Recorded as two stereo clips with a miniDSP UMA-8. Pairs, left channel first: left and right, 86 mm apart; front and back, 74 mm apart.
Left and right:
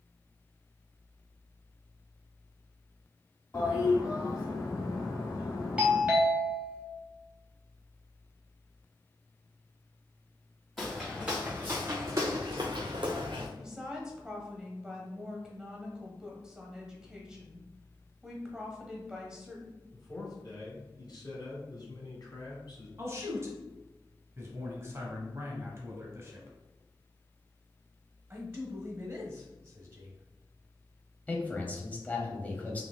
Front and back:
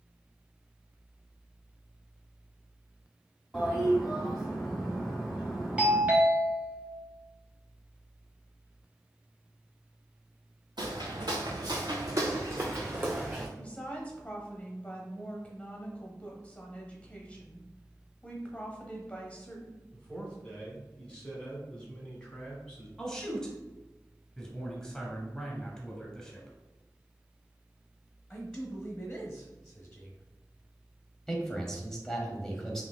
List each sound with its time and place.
3.5 s a toilet flushing: 90° left, 1.9 m
5.8 s a doorbell: 145° right, 1.5 m
10.8 s footsteps: straight behind, 1.4 m; by 13.5 s 110° right, 1.4 m
13.6 s a woman speaking: 20° right, 1.0 m
19.9 s a man speaking: 75° left, 1.9 m
23.0 s a man speaking: 75° right, 1.2 m
28.3 s a man speaking: 60° right, 1.0 m
31.3 s a man speaking: 70° left, 0.9 m